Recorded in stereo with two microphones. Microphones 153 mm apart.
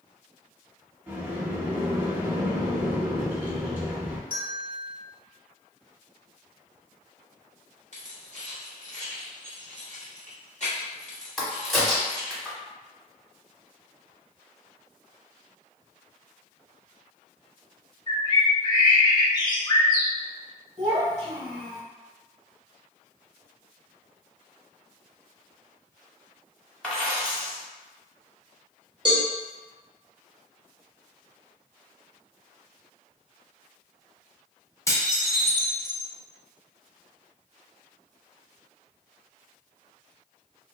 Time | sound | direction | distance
1.1 | a sliding door | 10° right (ahead or behind) | 0.6 m
4.3 | a bell | 35° right (ahead or behind) | 0.9 m
7.9 | keys jangling | 50° left (ahead or behind) | 0.9 m
11.4 | a crack | centre (ahead or behind) | 0.8 m
18.1 | a bird | 30° left (ahead or behind) | 0.6 m
20.8 | a child speaking | 45° right (ahead or behind) | 1.1 m
26.8 | a dropped coin | 5° left (ahead or behind) | 0.9 m
29.1 | a cowbell | 35° right (ahead or behind) | 0.9 m
34.9 | dishes clattering | 20° left (ahead or behind) | 0.6 m